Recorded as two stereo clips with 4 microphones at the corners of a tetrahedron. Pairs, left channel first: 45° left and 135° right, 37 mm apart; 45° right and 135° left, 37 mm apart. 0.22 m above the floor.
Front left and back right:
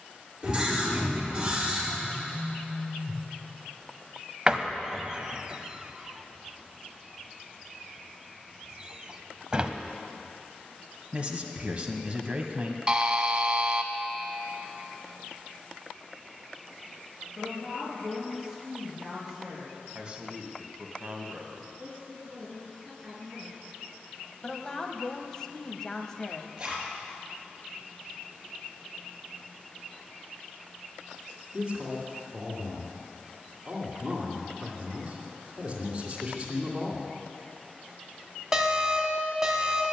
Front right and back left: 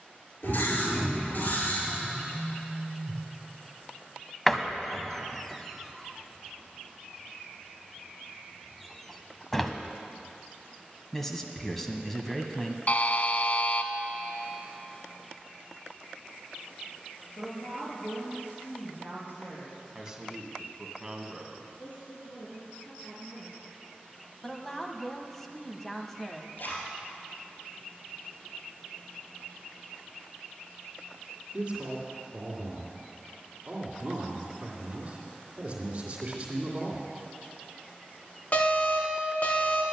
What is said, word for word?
Missus Pearson is a very kind... I salute the profound reverence. But a loud wailing scream downstairs. It's called All Gone. All gone, cried the mouse. That is the most suspicious name of all.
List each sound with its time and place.
0.4 s a scream: 60° right, 4.5 m; by 1.9 s 70° right, 3.5 m
2.0 s a phone buzzing: 65° left, 4 m
4.5 s a door slam: 120° right, 0.7 m
11.1 s a man speaking: 120° right, 1.1 m
12.9 s a buzzer: 70° right, 0.8 m
17.4 s a woman speaking: 55° right, 3.5 m
19.9 s a man speaking: 165° right, 1.5 m
21.8 s a woman speaking: 85° right, 3.5 m
24.4 s a woman speaking: 15° left, 1.0 m
26.6 s a zipper: 65° right, 2.5 m
31.5 s a man speaking: 170° left, 2.5 m
38.5 s an alarm: 65° right, 1.7 m